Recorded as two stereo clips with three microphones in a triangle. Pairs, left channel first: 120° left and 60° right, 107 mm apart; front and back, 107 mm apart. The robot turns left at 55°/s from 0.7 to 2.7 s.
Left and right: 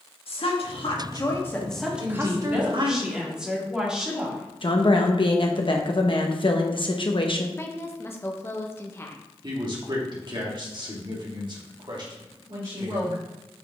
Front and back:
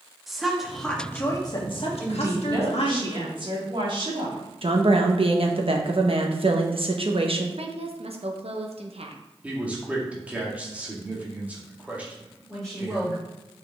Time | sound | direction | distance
0.3 | a woman speaking | 90° left | 1.6 m
2.0 | a woman speaking | 105° right | 2.5 m
4.6 | a woman speaking | 155° left | 1.1 m
7.6 | a woman speaking | 175° right | 1.1 m
9.4 | a man speaking | 105° right | 2 m
12.5 | a woman speaking | 95° right | 3.5 m